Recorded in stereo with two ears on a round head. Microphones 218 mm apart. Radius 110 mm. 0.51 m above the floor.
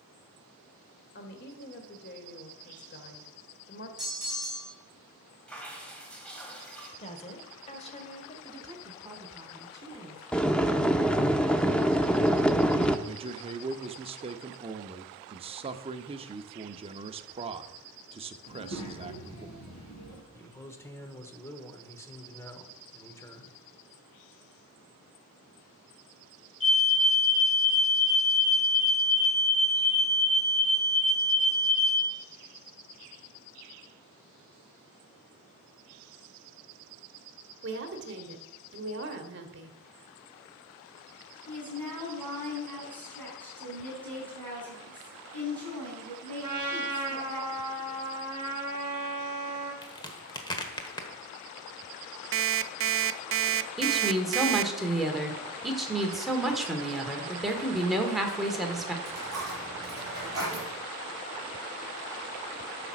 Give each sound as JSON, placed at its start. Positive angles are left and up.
{"t": 1.1, "sound": "a woman speaking", "side_deg": 45, "distance_m": 2.0}
{"t": 4.0, "sound": "a bell", "side_deg": 0, "distance_m": 4.0}
{"t": 5.5, "sound": "dripping", "side_deg": 5, "distance_m": 2.5}
{"t": 7.0, "sound": "a woman speaking", "side_deg": 25, "distance_m": 1.6}
{"t": 8.4, "sound": "a woman speaking", "side_deg": -15, "distance_m": 1.4}
{"t": 10.3, "sound": "boiling", "side_deg": 5, "distance_m": 0.5}
{"t": 13.1, "sound": "a man speaking", "side_deg": -25, "distance_m": 0.7}
{"t": 18.5, "sound": "a child speaking", "side_deg": 80, "distance_m": 4.5}
{"t": 20.3, "sound": "a man speaking", "side_deg": 10, "distance_m": 1.2}
{"t": 26.6, "sound": "a fire alarm", "side_deg": 60, "distance_m": 3.5}
{"t": 37.6, "sound": "a woman speaking", "side_deg": -45, "distance_m": 1.5}
{"t": 41.5, "sound": "a woman speaking", "side_deg": 5, "distance_m": 5.0}
{"t": 46.4, "sound": "a trumpet", "side_deg": -35, "distance_m": 5.5}
{"t": 49.8, "sound": "a crack", "side_deg": 20, "distance_m": 1.3}
{"t": 52.3, "sound": "an alarm clock", "side_deg": -55, "distance_m": 0.6}
{"t": 53.8, "sound": "a woman speaking", "side_deg": 0, "distance_m": 1.5}
{"t": 59.0, "sound": "a dropped coin", "side_deg": -15, "distance_m": 6.0}